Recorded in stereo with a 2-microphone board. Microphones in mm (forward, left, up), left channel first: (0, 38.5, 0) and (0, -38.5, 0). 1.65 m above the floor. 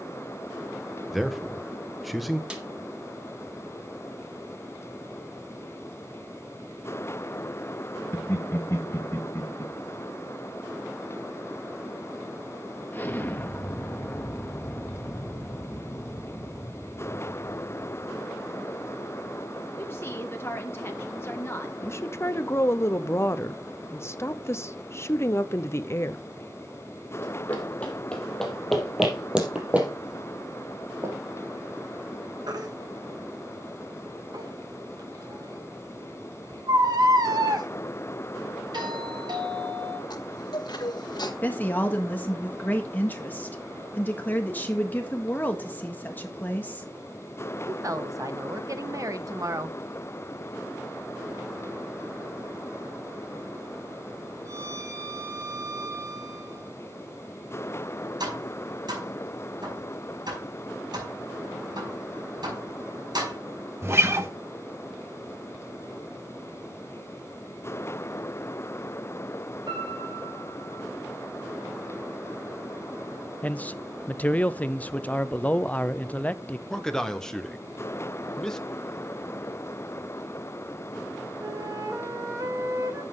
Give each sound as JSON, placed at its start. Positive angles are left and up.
{"t": 1.1, "sound": "a man speaking", "side_deg": 0, "distance_m": 1.2}
{"t": 2.5, "sound": "a snare drum", "side_deg": -15, "distance_m": 1.7}
{"t": 8.1, "sound": "laughter", "side_deg": 35, "distance_m": 1.3}
{"t": 12.9, "sound": "an explosion", "side_deg": 25, "distance_m": 1.0}
{"t": 19.8, "sound": "a woman speaking", "side_deg": 35, "distance_m": 1.8}
{"t": 21.8, "sound": "a woman speaking", "side_deg": 35, "distance_m": 0.8}
{"t": 27.2, "sound": "running footsteps", "side_deg": 25, "distance_m": 3.5}
{"t": 32.5, "sound": "a baby crying", "side_deg": -60, "distance_m": 1.3}
{"t": 38.7, "sound": "a doorbell", "side_deg": -85, "distance_m": 7.0}
{"t": 40.1, "sound": "a chime", "side_deg": 70, "distance_m": 1.3}
{"t": 41.4, "sound": "a woman speaking", "side_deg": 25, "distance_m": 1.7}
{"t": 47.7, "sound": "a woman speaking", "side_deg": -45, "distance_m": 0.9}
{"t": 54.5, "sound": "a violin", "side_deg": -45, "distance_m": 3.0}
{"t": 58.2, "sound": "tapping", "side_deg": -70, "distance_m": 5.0}
{"t": 63.8, "sound": "a guitar", "side_deg": -35, "distance_m": 1.1}
{"t": 69.7, "sound": "a piano", "side_deg": -85, "distance_m": 6.5}
{"t": 73.4, "sound": "a man speaking", "side_deg": 20, "distance_m": 0.5}
{"t": 76.7, "sound": "a man speaking", "side_deg": 10, "distance_m": 1.0}
{"t": 81.4, "sound": "a flute", "side_deg": -55, "distance_m": 2.5}